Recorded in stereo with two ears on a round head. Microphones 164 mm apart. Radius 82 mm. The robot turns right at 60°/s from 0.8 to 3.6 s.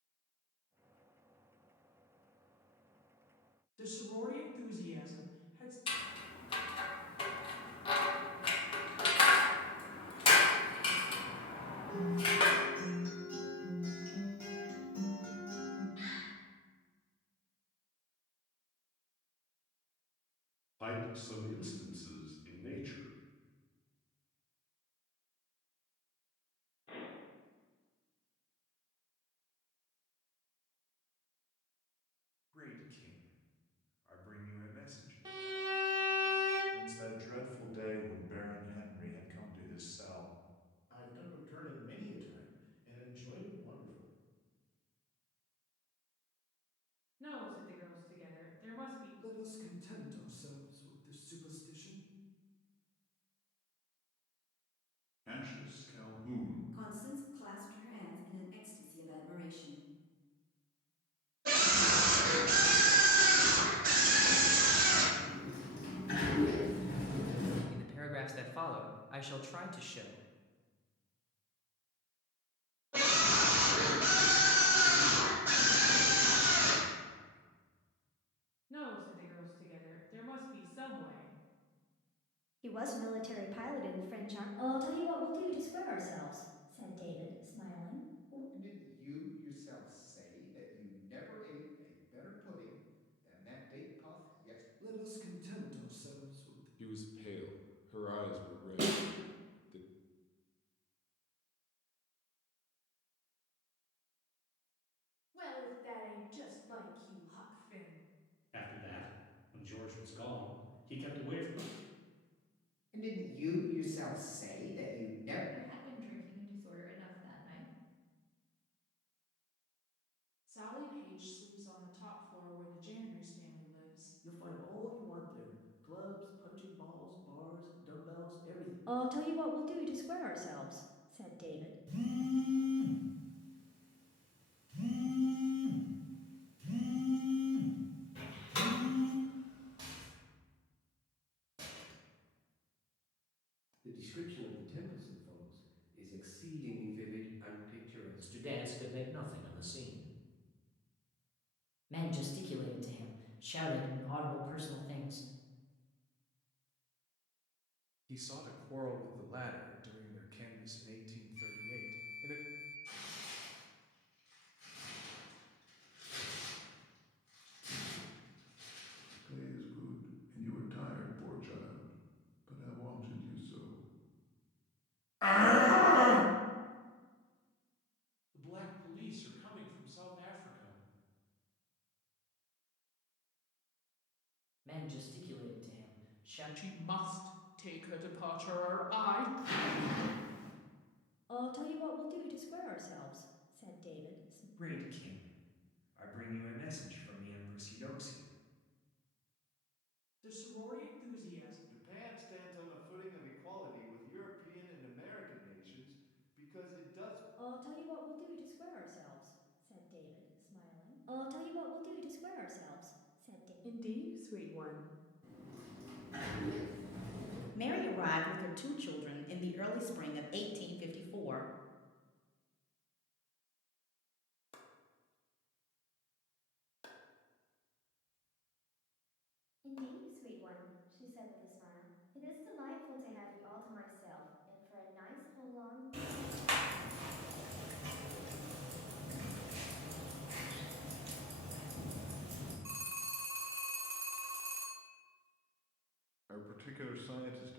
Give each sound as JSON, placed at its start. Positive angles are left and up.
{"t": 3.8, "sound": "a woman speaking", "side_deg": 45, "distance_m": 1.6}
{"t": 5.9, "sound": "scissors", "side_deg": 30, "distance_m": 0.6}
{"t": 11.9, "sound": "a guitar", "side_deg": 10, "distance_m": 1.6}
{"t": 16.0, "sound": "a bird", "side_deg": 35, "distance_m": 1.8}
{"t": 20.8, "sound": "a man speaking", "side_deg": 10, "distance_m": 1.1}
{"t": 26.9, "sound": "a pop", "side_deg": 30, "distance_m": 1.7}
{"t": 32.5, "sound": "a man speaking", "side_deg": 15, "distance_m": 1.0}
{"t": 35.2, "sound": "a violin", "side_deg": -20, "distance_m": 0.7}
{"t": 36.7, "sound": "a man speaking", "side_deg": 55, "distance_m": 1.0}
{"t": 40.9, "sound": "a man speaking", "side_deg": 45, "distance_m": 1.6}
{"t": 47.2, "sound": "a woman speaking", "side_deg": -10, "distance_m": 0.8}
{"t": 49.2, "sound": "a man speaking", "side_deg": 15, "distance_m": 1.2}
{"t": 55.3, "sound": "a man speaking", "side_deg": 0, "distance_m": 0.9}
{"t": 56.7, "sound": "a woman speaking", "side_deg": 45, "distance_m": 1.6}
{"t": 61.5, "sound": "a scream", "side_deg": -50, "distance_m": 0.9}
{"t": 65.2, "sound": "a sliding door", "side_deg": 50, "distance_m": 1.3}
{"t": 67.7, "sound": "a man speaking", "side_deg": 0, "distance_m": 0.5}
{"t": 72.9, "sound": "a scream", "side_deg": -10, "distance_m": 0.8}
{"t": 78.7, "sound": "a woman speaking", "side_deg": 15, "distance_m": 0.7}
{"t": 82.6, "sound": "a woman speaking", "side_deg": -5, "distance_m": 0.6}
{"t": 84.6, "sound": "a woman speaking", "side_deg": 60, "distance_m": 1.8}
{"t": 88.5, "sound": "a man speaking", "side_deg": 35, "distance_m": 1.5}
{"t": 94.8, "sound": "a man speaking", "side_deg": -55, "distance_m": 0.8}
{"t": 96.8, "sound": "a man speaking", "side_deg": 30, "distance_m": 0.5}
{"t": 98.8, "sound": "a snare drum", "side_deg": -40, "distance_m": 0.8}
{"t": 105.3, "sound": "a woman speaking", "side_deg": 50, "distance_m": 1.6}
{"t": 108.5, "sound": "a man speaking", "side_deg": 35, "distance_m": 1.2}
{"t": 111.6, "sound": "a snare drum", "side_deg": -15, "distance_m": 0.7}
{"t": 112.9, "sound": "a man speaking", "side_deg": 45, "distance_m": 1.7}
{"t": 115.5, "sound": "a woman speaking", "side_deg": -30, "distance_m": 0.9}
{"t": 120.5, "sound": "a woman speaking", "side_deg": 55, "distance_m": 1.0}
{"t": 124.2, "sound": "a man speaking", "side_deg": 30, "distance_m": 0.9}
{"t": 128.9, "sound": "a woman speaking", "side_deg": -5, "distance_m": 0.6}
{"t": 131.9, "sound": "a phone buzzing", "side_deg": -65, "distance_m": 1.3}
{"t": 138.2, "sound": "a door slam", "side_deg": 30, "distance_m": 1.6}
{"t": 139.8, "sound": "a rattle", "side_deg": -25, "distance_m": 0.9}
{"t": 143.8, "sound": "a man speaking", "side_deg": -20, "distance_m": 1.2}
{"t": 148.2, "sound": "a man speaking", "side_deg": -10, "distance_m": 0.9}
{"t": 151.9, "sound": "a man speaking", "side_deg": 35, "distance_m": 0.9}
{"t": 158.1, "sound": "a man speaking", "side_deg": -20, "distance_m": 0.6}
{"t": 161.4, "sound": "a flute", "side_deg": 35, "distance_m": 0.6}
{"t": 162.8, "sound": "tearing paper", "side_deg": 65, "distance_m": 1.9}
{"t": 169.2, "sound": "a man speaking", "side_deg": 10, "distance_m": 1.2}
{"t": 175.2, "sound": "a shout", "side_deg": 20, "distance_m": 0.5}
{"t": 178.3, "sound": "a man speaking", "side_deg": 35, "distance_m": 1.3}
{"t": 184.7, "sound": "a man speaking", "side_deg": -5, "distance_m": 1.1}
{"t": 186.6, "sound": "a woman speaking", "side_deg": 45, "distance_m": 0.6}
{"t": 189.4, "sound": "a zipper", "side_deg": 75, "distance_m": 1.9}
{"t": 191.3, "sound": "a woman speaking", "side_deg": 30, "distance_m": 0.6}
{"t": 194.6, "sound": "a man speaking", "side_deg": 35, "distance_m": 1.1}
{"t": 200.2, "sound": "a woman speaking", "side_deg": 45, "distance_m": 1.1}
{"t": 201.7, "sound": "a man speaking", "side_deg": 25, "distance_m": 0.9}
{"t": 207.4, "sound": "a woman speaking", "side_deg": 10, "distance_m": 0.6}
{"t": 211.1, "sound": "a woman speaking", "side_deg": -40, "distance_m": 0.5}
{"t": 213.6, "sound": "a woman speaking", "side_deg": 10, "distance_m": 0.6}
{"t": 215.2, "sound": "a sliding door", "side_deg": -15, "distance_m": 0.9}
{"t": 217.6, "sound": "a woman speaking", "side_deg": 40, "distance_m": 0.6}
{"t": 224.5, "sound": "chopping", "side_deg": 30, "distance_m": 0.6}
{"t": 229.6, "sound": "a woman speaking", "side_deg": -10, "distance_m": 1.2}
{"t": 235.9, "sound": "ticking", "side_deg": -30, "distance_m": 0.8}
{"t": 242.7, "sound": "a phone ringing", "side_deg": -15, "distance_m": 0.5}
{"t": 246.3, "sound": "a man speaking", "side_deg": -10, "distance_m": 0.5}